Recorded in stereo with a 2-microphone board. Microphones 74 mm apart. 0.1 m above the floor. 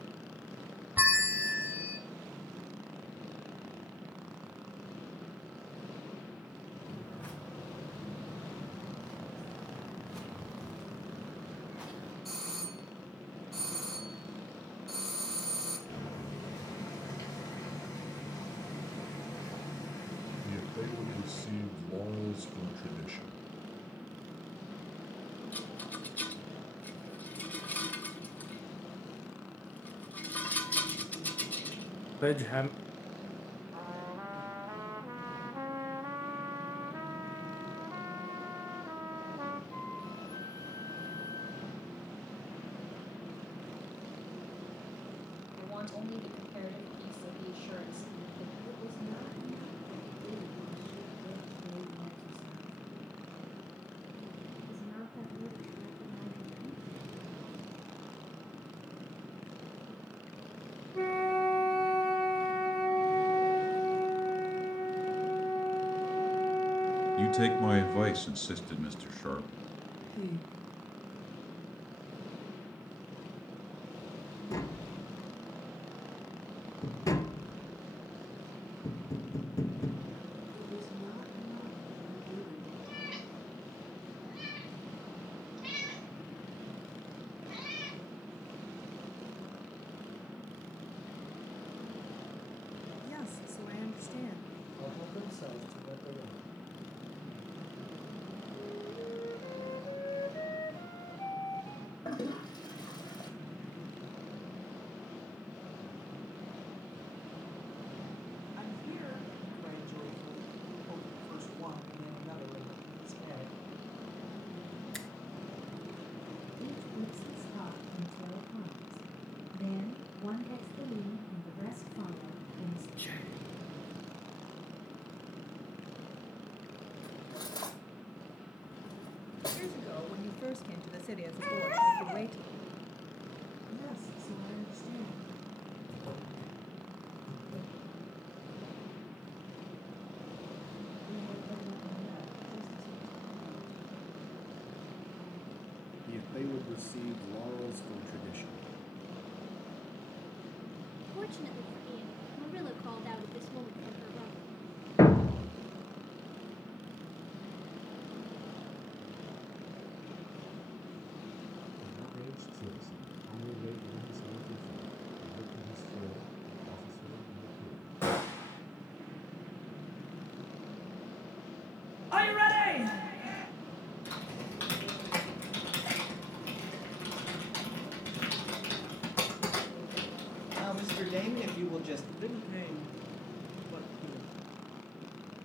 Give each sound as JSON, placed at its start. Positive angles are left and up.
{"t": 1.0, "sound": "a bell", "side_deg": -25, "distance_m": 1.0}
{"t": 6.8, "sound": "footsteps", "side_deg": 20, "distance_m": 5.5}
{"t": 12.2, "sound": "a doorbell", "side_deg": 0, "distance_m": 4.0}
{"t": 15.9, "sound": "boiling", "side_deg": 40, "distance_m": 3.5}
{"t": 20.4, "sound": "a man speaking", "side_deg": -5, "distance_m": 1.3}
{"t": 25.5, "sound": "a rattle", "side_deg": 25, "distance_m": 0.8}
{"t": 32.2, "sound": "hammering", "side_deg": 30, "distance_m": 0.9}
{"t": 33.7, "sound": "a trumpet", "side_deg": -40, "distance_m": 1.2}
{"t": 39.7, "sound": "a flute", "side_deg": 55, "distance_m": 0.8}
{"t": 45.6, "sound": "a woman speaking", "side_deg": -20, "distance_m": 4.0}
{"t": 48.6, "sound": "a woman speaking", "side_deg": 15, "distance_m": 4.5}
{"t": 54.7, "sound": "a woman speaking", "side_deg": 0, "distance_m": 1.7}
{"t": 60.9, "sound": "a flute", "side_deg": 10, "distance_m": 5.0}
{"t": 67.2, "sound": "a man speaking", "side_deg": 10, "distance_m": 1.1}
{"t": 70.0, "sound": "a woman speaking", "side_deg": 40, "distance_m": 2.0}
{"t": 74.5, "sound": "tapping", "side_deg": 50, "distance_m": 0.7}
{"t": 80.5, "sound": "a woman speaking", "side_deg": -45, "distance_m": 3.5}
{"t": 82.8, "sound": "a cat meowing", "side_deg": -5, "distance_m": 4.5}
{"t": 93.0, "sound": "a woman speaking", "side_deg": 35, "distance_m": 1.4}
{"t": 94.8, "sound": "a man speaking", "side_deg": 50, "distance_m": 5.5}
{"t": 98.5, "sound": "a flute", "side_deg": 60, "distance_m": 0.7}
{"t": 102.0, "sound": "a toilet flushing", "side_deg": 65, "distance_m": 2.5}
{"t": 108.6, "sound": "a woman speaking", "side_deg": -35, "distance_m": 3.0}
{"t": 114.9, "sound": "a finger snap", "side_deg": 5, "distance_m": 0.9}
{"t": 116.6, "sound": "a woman speaking", "side_deg": 35, "distance_m": 3.5}
{"t": 123.0, "sound": "whispering", "side_deg": 25, "distance_m": 1.1}
{"t": 127.0, "sound": "cutlery clinking", "side_deg": 65, "distance_m": 1.7}
{"t": 129.5, "sound": "a woman speaking", "side_deg": 10, "distance_m": 1.4}
{"t": 131.4, "sound": "a baby crying", "side_deg": 30, "distance_m": 1.0}
{"t": 133.7, "sound": "a woman speaking", "side_deg": -45, "distance_m": 3.5}
{"t": 135.9, "sound": "a drawer", "side_deg": 25, "distance_m": 2.0}
{"t": 141.1, "sound": "a woman speaking", "side_deg": -45, "distance_m": 2.5}
{"t": 146.1, "sound": "a man speaking", "side_deg": 30, "distance_m": 1.5}
{"t": 151.2, "sound": "a woman speaking", "side_deg": -5, "distance_m": 1.1}
{"t": 155.0, "sound": "a thud", "side_deg": 50, "distance_m": 0.8}
{"t": 161.8, "sound": "a man speaking", "side_deg": -45, "distance_m": 2.5}
{"t": 168.0, "sound": "a gunshot", "side_deg": 30, "distance_m": 3.0}
{"t": 172.1, "sound": "a shout", "side_deg": -15, "distance_m": 1.6}
{"t": 174.1, "sound": "typing on a keyboard", "side_deg": 25, "distance_m": 4.5}
{"t": 180.6, "sound": "a man speaking", "side_deg": -15, "distance_m": 2.5}
{"t": 182.1, "sound": "a man speaking", "side_deg": 35, "distance_m": 1.5}